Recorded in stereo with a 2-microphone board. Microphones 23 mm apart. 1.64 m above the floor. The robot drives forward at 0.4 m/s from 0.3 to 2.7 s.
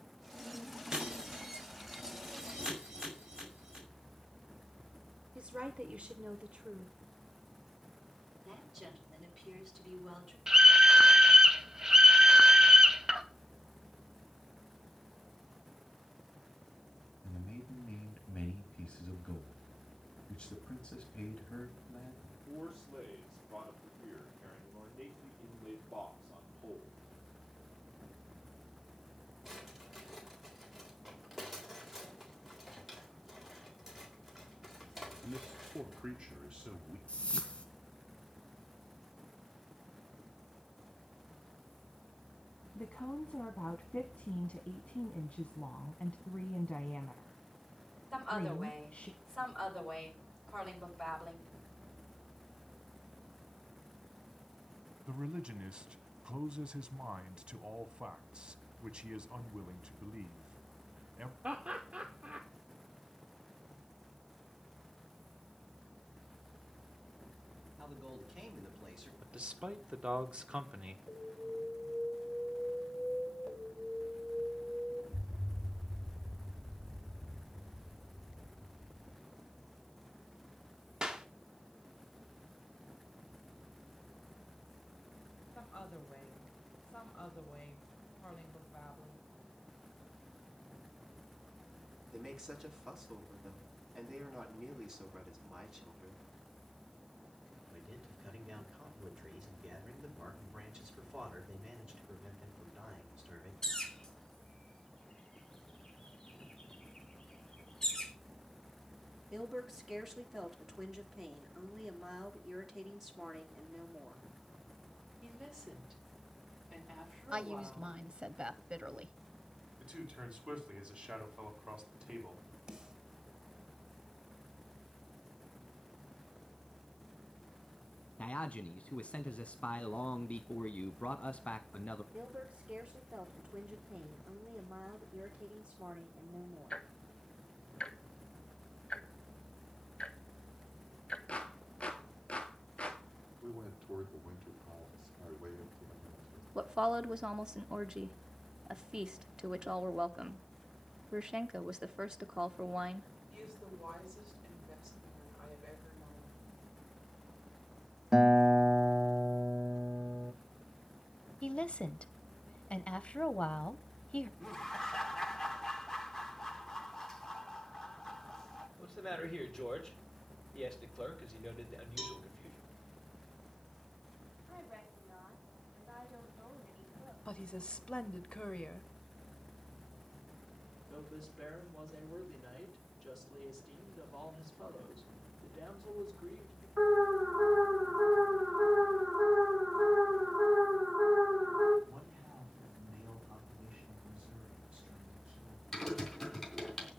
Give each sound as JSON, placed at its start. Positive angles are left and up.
{"t": 0.9, "sound": "breaking glass", "side_deg": -45, "distance_m": 4.5}
{"t": 5.3, "sound": "a woman speaking", "side_deg": -70, "distance_m": 1.1}
{"t": 8.4, "sound": "a woman speaking", "side_deg": -20, "distance_m": 7.0}
{"t": 10.5, "sound": "a scream", "side_deg": -25, "distance_m": 0.6}
{"t": 17.2, "sound": "a man speaking", "side_deg": 45, "distance_m": 2.0}
{"t": 22.5, "sound": "a man speaking", "side_deg": -25, "distance_m": 3.5}
{"t": 29.4, "sound": "a drawer", "side_deg": -15, "distance_m": 3.5}
{"t": 35.2, "sound": "a man speaking", "side_deg": -50, "distance_m": 1.5}
{"t": 37.1, "sound": "a whoosh", "side_deg": 60, "distance_m": 2.0}
{"t": 42.8, "sound": "a woman speaking", "side_deg": 70, "distance_m": 1.0}
{"t": 48.1, "sound": "a woman speaking", "side_deg": -10, "distance_m": 7.5}
{"t": 55.1, "sound": "a man speaking", "side_deg": -55, "distance_m": 1.0}
{"t": 61.4, "sound": "laughter", "side_deg": -75, "distance_m": 1.1}
{"t": 67.8, "sound": "a man speaking", "side_deg": -30, "distance_m": 2.5}
{"t": 69.2, "sound": "a man speaking", "side_deg": -65, "distance_m": 1.3}
{"t": 71.1, "sound": "an alarm", "side_deg": 15, "distance_m": 4.5}
{"t": 75.1, "sound": "an explosion", "side_deg": 35, "distance_m": 3.5}
{"t": 81.0, "sound": "a clap", "side_deg": -40, "distance_m": 1.2}
{"t": 85.5, "sound": "a woman speaking", "side_deg": 45, "distance_m": 1.8}
{"t": 92.1, "sound": "a man speaking", "side_deg": -25, "distance_m": 3.5}
{"t": 97.7, "sound": "a man speaking", "side_deg": -40, "distance_m": 5.0}
{"t": 103.6, "sound": "a bird", "side_deg": 20, "distance_m": 2.5}
{"t": 109.3, "sound": "a woman speaking", "side_deg": -15, "distance_m": 3.0}
{"t": 115.2, "sound": "a woman speaking", "side_deg": -20, "distance_m": 5.5}
{"t": 117.3, "sound": "a woman speaking", "side_deg": -55, "distance_m": 0.9}
{"t": 119.8, "sound": "a man speaking", "side_deg": -55, "distance_m": 3.5}
{"t": 122.7, "sound": "a snare drum", "side_deg": -40, "distance_m": 1.8}
{"t": 128.2, "sound": "a man speaking", "side_deg": 70, "distance_m": 0.6}
{"t": 132.1, "sound": "a woman speaking", "side_deg": -70, "distance_m": 1.5}
{"t": 136.7, "sound": "ticking", "side_deg": 50, "distance_m": 1.2}
{"t": 141.3, "sound": "a clap", "side_deg": 60, "distance_m": 1.9}
{"t": 143.4, "sound": "a man speaking", "side_deg": -25, "distance_m": 4.5}
{"t": 146.6, "sound": "a woman speaking", "side_deg": -40, "distance_m": 1.0}
{"t": 153.3, "sound": "a woman speaking", "side_deg": -25, "distance_m": 8.0}
{"t": 158.1, "sound": "a guitar", "side_deg": -30, "distance_m": 0.5}
{"t": 161.4, "sound": "a woman speaking", "side_deg": 50, "distance_m": 0.8}
{"t": 164.4, "sound": "laughter", "side_deg": 15, "distance_m": 2.5}
{"t": 168.8, "sound": "a man speaking", "side_deg": 15, "distance_m": 3.5}
{"t": 172.0, "sound": "a cowbell", "side_deg": -15, "distance_m": 8.5}
{"t": 174.5, "sound": "a woman speaking", "side_deg": -25, "distance_m": 8.0}
{"t": 177.2, "sound": "a woman speaking", "side_deg": 45, "distance_m": 1.1}
{"t": 180.9, "sound": "a man speaking", "side_deg": -5, "distance_m": 6.0}
{"t": 186.8, "sound": "an alarm", "side_deg": -50, "distance_m": 5.5}
{"t": 191.8, "sound": "a man speaking", "side_deg": -65, "distance_m": 3.0}
{"t": 195.7, "sound": "typing on a keyboard", "side_deg": 5, "distance_m": 3.0}